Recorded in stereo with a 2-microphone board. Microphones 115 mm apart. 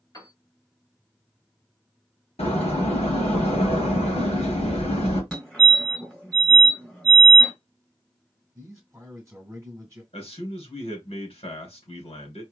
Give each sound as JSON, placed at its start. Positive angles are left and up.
{"t": 0.1, "sound": "a piano", "side_deg": 30, "distance_m": 1.4}
{"t": 2.4, "sound": "a door slam", "side_deg": 60, "distance_m": 3.0}
{"t": 5.3, "sound": "a fire alarm", "side_deg": 5, "distance_m": 2.0}
{"t": 8.6, "sound": "a man speaking", "side_deg": -15, "distance_m": 1.5}
{"t": 10.1, "sound": "a man speaking", "side_deg": 60, "distance_m": 3.0}